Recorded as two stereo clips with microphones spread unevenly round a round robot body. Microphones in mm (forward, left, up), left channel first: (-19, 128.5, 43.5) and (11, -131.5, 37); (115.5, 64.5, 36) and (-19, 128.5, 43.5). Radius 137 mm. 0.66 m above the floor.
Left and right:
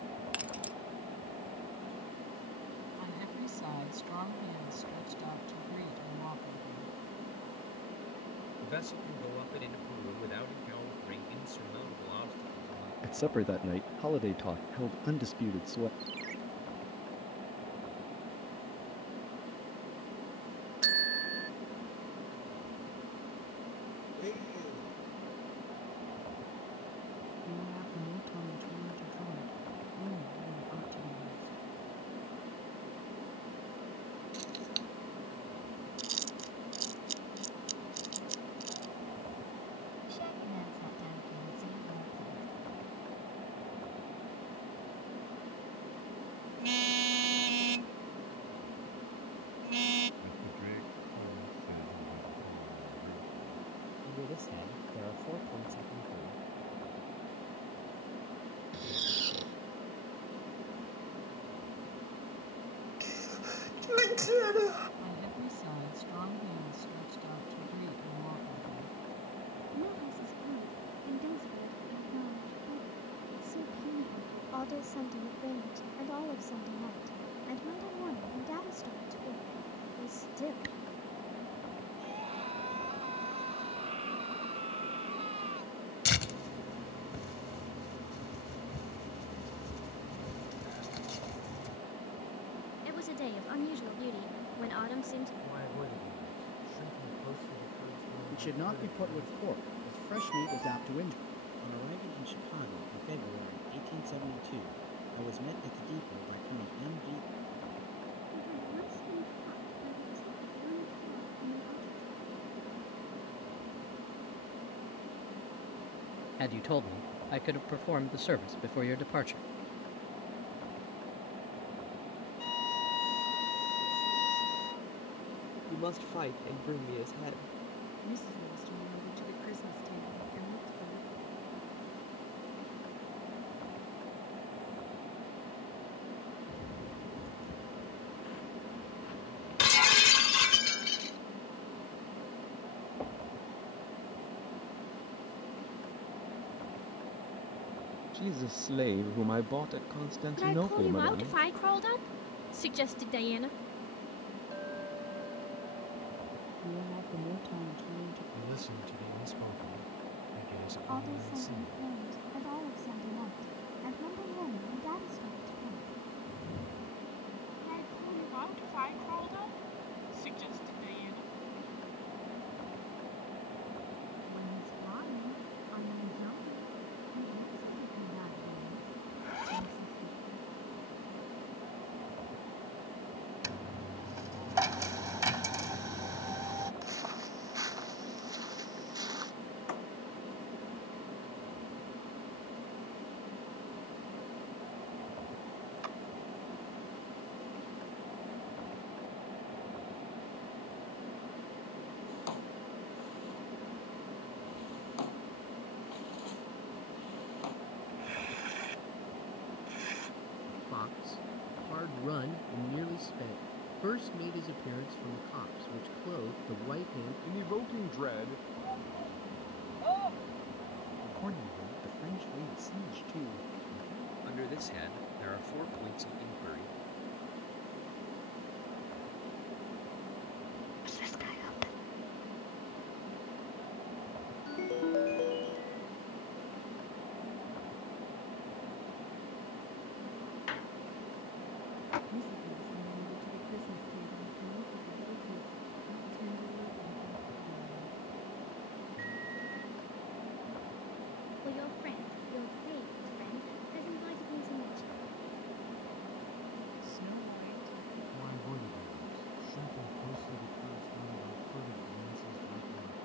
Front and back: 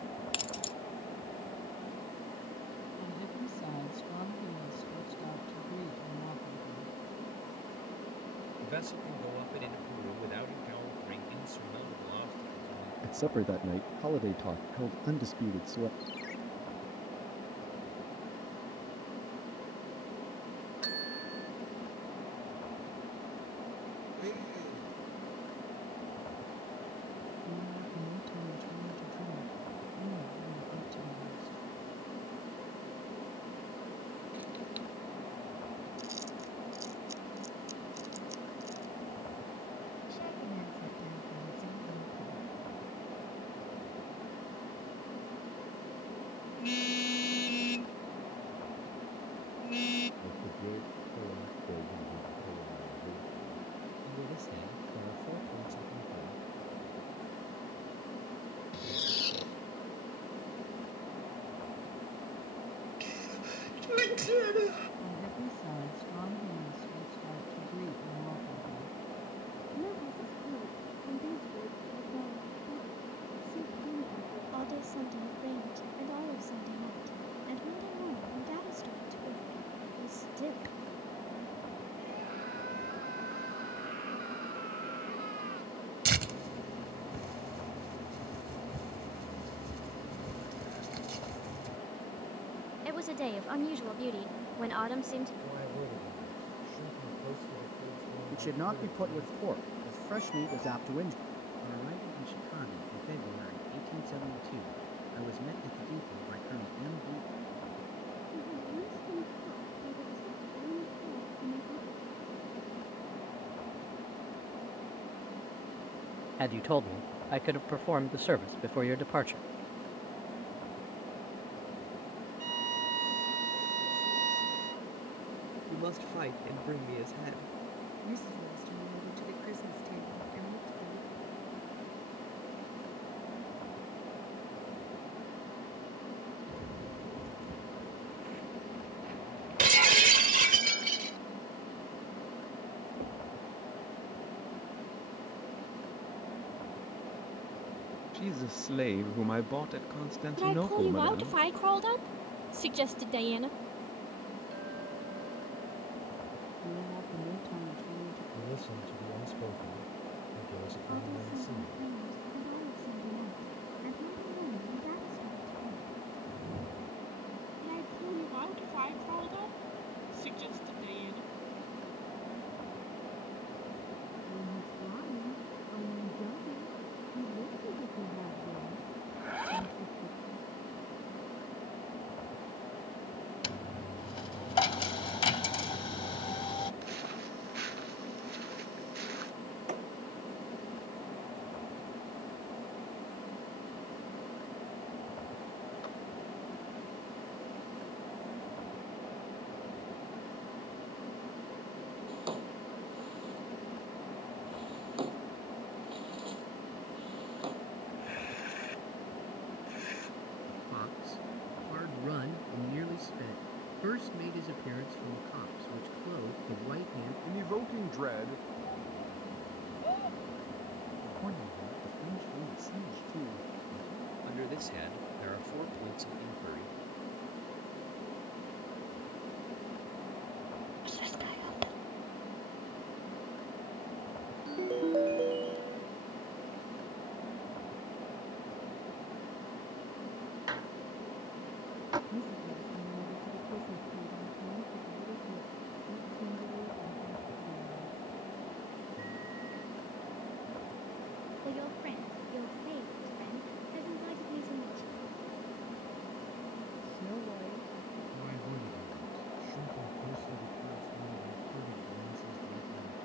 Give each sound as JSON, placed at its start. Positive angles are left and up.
{"t": 0.3, "sound": "keys jangling", "azimuth_deg": -5}
{"t": 3.0, "sound": "a woman speaking", "azimuth_deg": -95}
{"t": 8.6, "sound": "a man speaking", "azimuth_deg": 150}
{"t": 13.0, "sound": "a man speaking", "azimuth_deg": -175}
{"t": 16.0, "sound": "a ringtone", "azimuth_deg": -70}
{"t": 20.8, "sound": "a bell", "azimuth_deg": -125}
{"t": 24.2, "sound": "a blender", "azimuth_deg": 160}
{"t": 27.4, "sound": "a woman speaking", "azimuth_deg": -165}
{"t": 34.3, "sound": "keys jangling", "azimuth_deg": -120}
{"t": 36.0, "sound": "chewing", "azimuth_deg": -125}
{"t": 40.1, "sound": "a woman speaking", "azimuth_deg": -70}
{"t": 46.6, "sound": "a car horn", "azimuth_deg": -75}
{"t": 50.2, "sound": "a man speaking", "azimuth_deg": -95}
{"t": 54.0, "sound": "a man speaking", "azimuth_deg": -165}
{"t": 58.7, "sound": "a squeak", "azimuth_deg": -35}
{"t": 63.0, "sound": "a sneeze", "azimuth_deg": -160}
{"t": 65.0, "sound": "a woman speaking", "azimuth_deg": -115}
{"t": 69.7, "sound": "a woman speaking", "azimuth_deg": -110}
{"t": 74.5, "sound": "a woman speaking", "azimuth_deg": 175}
{"t": 80.6, "sound": "a camera shutter", "azimuth_deg": -125}
{"t": 82.0, "sound": "a scream", "azimuth_deg": -150}
{"t": 86.0, "sound": "tearing paper", "azimuth_deg": 150}
{"t": 92.8, "sound": "a woman speaking", "azimuth_deg": 70}
{"t": 95.4, "sound": "a man speaking", "azimuth_deg": 130}
{"t": 98.3, "sound": "a man speaking", "azimuth_deg": 95}
{"t": 100.2, "sound": "a ringtone", "azimuth_deg": -90}
{"t": 101.6, "sound": "a man speaking", "azimuth_deg": -150}
{"t": 108.3, "sound": "a woman speaking", "azimuth_deg": -125}
{"t": 116.4, "sound": "a man speaking", "azimuth_deg": 80}
{"t": 122.4, "sound": "a violin", "azimuth_deg": 125}
{"t": 125.7, "sound": "a man speaking", "azimuth_deg": 165}
{"t": 128.1, "sound": "a woman speaking", "azimuth_deg": 140}
{"t": 136.5, "sound": "footsteps", "azimuth_deg": 150}
{"t": 139.6, "sound": "breaking glass", "azimuth_deg": 125}
{"t": 143.0, "sound": "knocking", "azimuth_deg": -175}
{"t": 148.1, "sound": "a man speaking", "azimuth_deg": -120}
{"t": 150.4, "sound": "a woman speaking", "azimuth_deg": 125}
{"t": 154.5, "sound": "a clink", "azimuth_deg": -165}
{"t": 156.6, "sound": "a woman speaking", "azimuth_deg": -140}
{"t": 158.3, "sound": "a man speaking", "azimuth_deg": -85}
{"t": 160.9, "sound": "a woman speaking", "azimuth_deg": -160}
{"t": 166.2, "sound": "a whoosh", "azimuth_deg": 140}
{"t": 167.6, "sound": "a woman speaking", "azimuth_deg": 105}
{"t": 174.3, "sound": "a woman speaking", "azimuth_deg": -100}
{"t": 179.1, "sound": "a zipper", "azimuth_deg": 75}
{"t": 183.4, "sound": "a dropped coin", "azimuth_deg": -15}
{"t": 186.8, "sound": "footsteps", "azimuth_deg": -160}
{"t": 189.7, "sound": "a thud", "azimuth_deg": 115}
{"t": 195.8, "sound": "a clap", "azimuth_deg": -95}
{"t": 202.1, "sound": "a drawer", "azimuth_deg": 100}
{"t": 207.9, "sound": "tearing paper", "azimuth_deg": -70}
{"t": 210.5, "sound": "a man speaking", "azimuth_deg": 170}
{"t": 217.2, "sound": "a man speaking", "azimuth_deg": 135}
{"t": 218.6, "sound": "a shout", "azimuth_deg": -85}
{"t": 221.0, "sound": "a man speaking", "azimuth_deg": -170}
{"t": 224.2, "sound": "a man speaking", "azimuth_deg": 145}
{"t": 230.8, "sound": "whispering", "azimuth_deg": 100}
{"t": 234.5, "sound": "a ringtone", "azimuth_deg": 100}
{"t": 240.5, "sound": "a squeak", "azimuth_deg": 85}
{"t": 242.1, "sound": "a woman speaking", "azimuth_deg": -135}
{"t": 249.0, "sound": "a microwave", "azimuth_deg": -125}
{"t": 251.4, "sound": "a woman speaking", "azimuth_deg": 140}
{"t": 256.8, "sound": "a woman speaking", "azimuth_deg": -110}
{"t": 258.1, "sound": "a man speaking", "azimuth_deg": 170}